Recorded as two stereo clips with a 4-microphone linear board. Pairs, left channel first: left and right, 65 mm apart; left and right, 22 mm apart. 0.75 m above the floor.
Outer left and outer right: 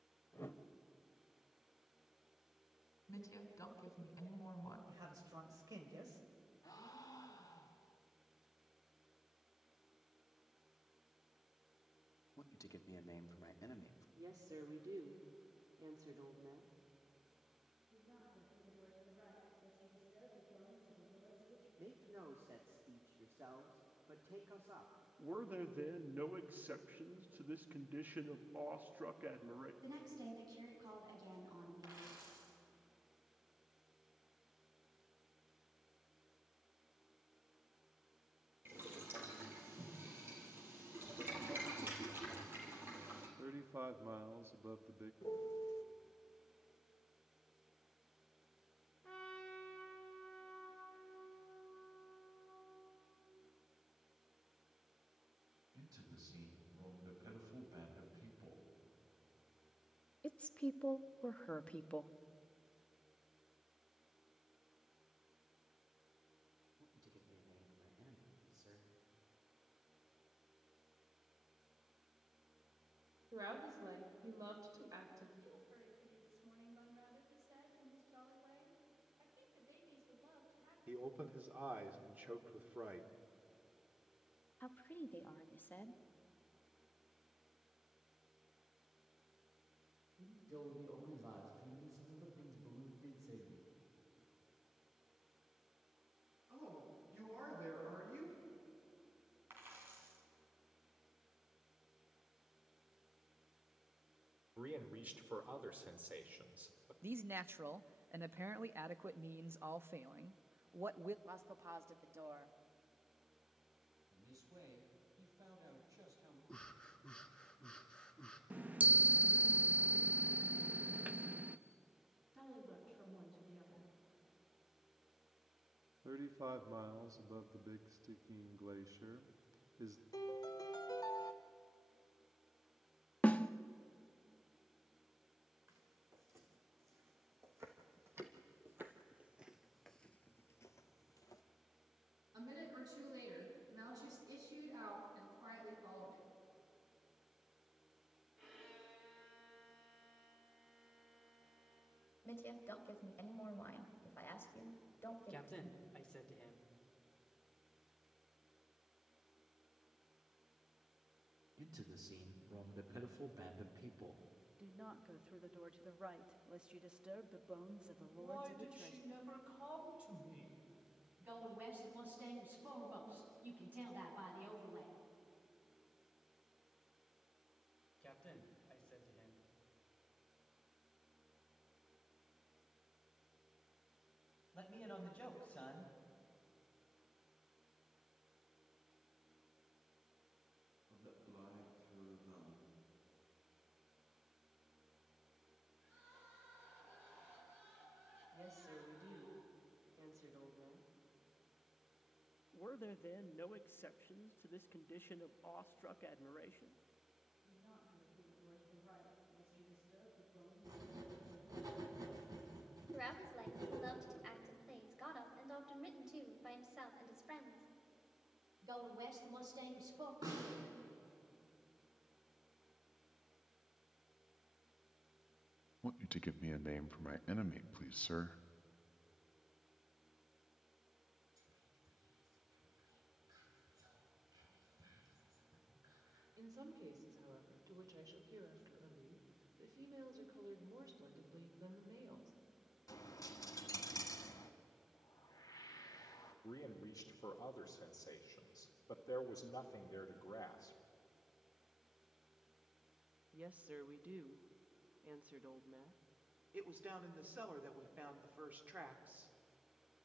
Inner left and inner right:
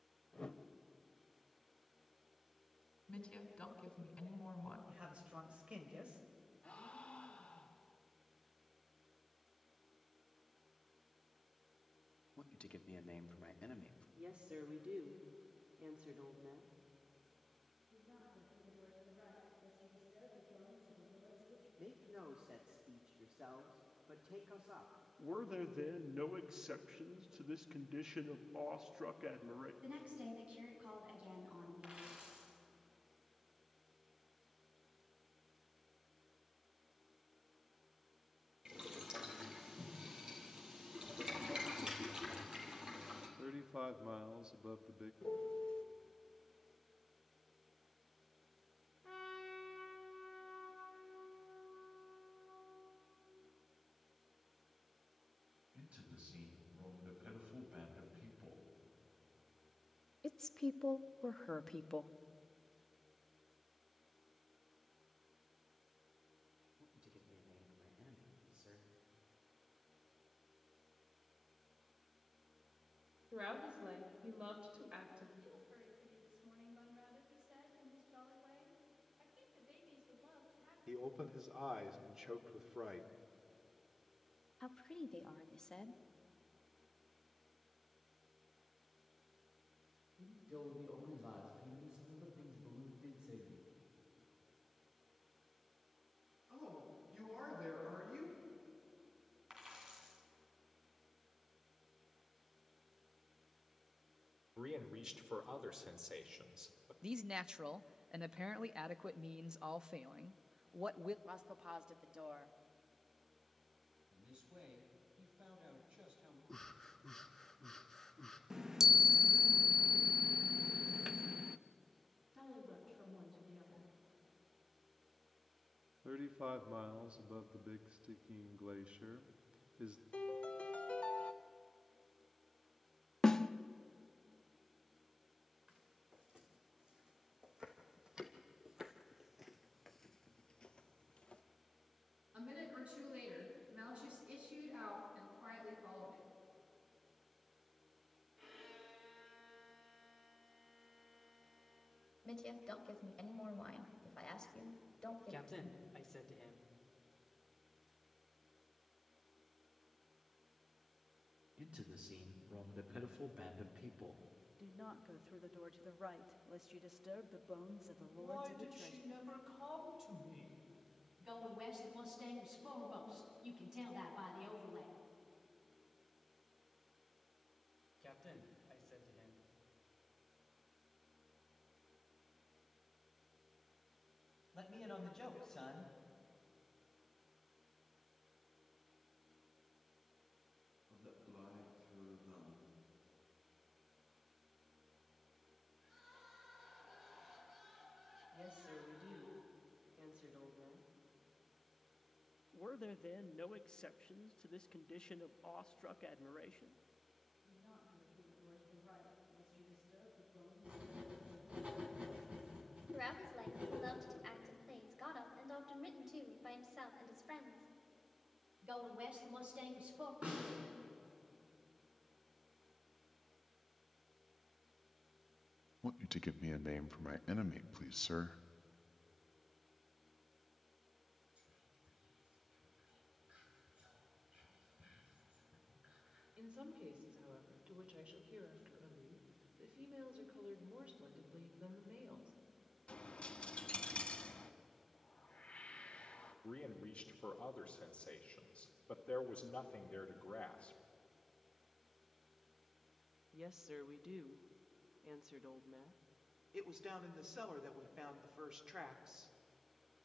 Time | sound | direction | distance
0.3 | a whoosh | 40° left (ahead or behind) | 1.1 m
3.1 | a woman speaking | 55° left (ahead or behind) | 3 m
4.9 | a man speaking | 70° right (ahead or behind) | 3.5 m
6.6 | a gasp | 80° left | 1.8 m
12.4 | a man speaking | 60° left (ahead or behind) | 1.4 m
14.2 | a woman speaking | 65° right (ahead or behind) | 1.6 m
17.9 | a woman speaking | 30° right (ahead or behind) | 9.5 m
21.8 | a man speaking | 40° right (ahead or behind) | 1.8 m
25.2 | a man speaking | 25° right (ahead or behind) | 1.5 m
29.8 | a woman speaking | 75° right (ahead or behind) | 6 m
31.8 | a dropped coin | 80° right | 5.5 m
38.6 | boiling | 35° right (ahead or behind) | 3.5 m
43.4 | a man speaking | 35° right (ahead or behind) | 0.8 m
45.2 | a piano | 55° left (ahead or behind) | 1.8 m
49.0 | a trumpet | 10° left (ahead or behind) | 3.5 m
55.7 | a man speaking | 75° right (ahead or behind) | 5 m
60.2 | a woman speaking | 20° left (ahead or behind) | 0.8 m
66.8 | a man speaking | 70° right (ahead or behind) | 3 m
73.3 | a woman speaking | 65° right (ahead or behind) | 3.5 m
75.4 | a woman speaking | 45° right (ahead or behind) | 5 m
80.9 | a man speaking | 25° right (ahead or behind) | 1.5 m
84.6 | a woman speaking | 30° left (ahead or behind) | 1.1 m
90.2 | a man speaking | 55° right (ahead or behind) | 4 m
96.5 | a woman speaking | 40° right (ahead or behind) | 9 m
99.5 | a dropped coin | 35° right (ahead or behind) | 3 m
104.6 | a man speaking | 25° right (ahead or behind) | 1.8 m
107.0 | a man speaking | 35° right (ahead or behind) | 0.6 m
111.2 | a woman speaking | 45° right (ahead or behind) | 1.1 m
114.1 | a man speaking | 60° right (ahead or behind) | 5 m
116.5 | breathing | 15° left (ahead or behind) | 1.6 m
118.5 | a chime | 25° right (ahead or behind) | 0.6 m
122.3 | a woman speaking | 10° right (ahead or behind) | 7.5 m
126.0 | a man speaking | 60° right (ahead or behind) | 0.8 m
130.1 | a piano | 80° left | 1.3 m
133.2 | a snare drum | 20° left (ahead or behind) | 0.7 m
135.7 | footsteps | 55° right (ahead or behind) | 4 m
142.3 | a woman speaking | 80° right | 7.5 m
148.4 | a violin | 10° right (ahead or behind) | 7 m
152.2 | a woman speaking | 30° left (ahead or behind) | 2.5 m
155.3 | a man speaking | 15° left (ahead or behind) | 2 m
161.6 | a man speaking | 65° right (ahead or behind) | 1.9 m
164.6 | a woman speaking | 15° right (ahead or behind) | 1.2 m
168.0 | a man speaking | 20° right (ahead or behind) | 4.5 m
171.2 | a woman speaking | 30° right (ahead or behind) | 6.5 m
178.0 | a man speaking | 10° left (ahead or behind) | 4 m
184.5 | a man speaking | 15° left (ahead or behind) | 4 m
190.9 | a man speaking | 55° right (ahead or behind) | 8.5 m
195.8 | crying | 25° right (ahead or behind) | 9.5 m
198.3 | a woman speaking | 50° right (ahead or behind) | 4.5 m
202.5 | a man speaking | 35° left (ahead or behind) | 0.7 m
207.4 | a woman speaking | 35° right (ahead or behind) | 5 m
210.6 | writing | 75° right (ahead or behind) | 3.5 m
212.9 | a woman speaking | 5° right (ahead or behind) | 3 m
218.6 | a woman speaking | 80° right | 4 m
220.2 | a snare drum | 80° right | 9.5 m
225.8 | a man speaking | 20° left (ahead or behind) | 0.5 m
231.4 | whispering | 75° right (ahead or behind) | 9.5 m
236.4 | a woman speaking | 70° right (ahead or behind) | 3 m
242.9 | a dropped coin | 65° left (ahead or behind) | 1.7 m
244.9 | a whoosh | 85° left | 1.8 m
246.4 | a man speaking | 75° left (ahead or behind) | 1.5 m
253.3 | a woman speaking | 20° right (ahead or behind) | 0.8 m
256.5 | a man speaking | 25° right (ahead or behind) | 1.7 m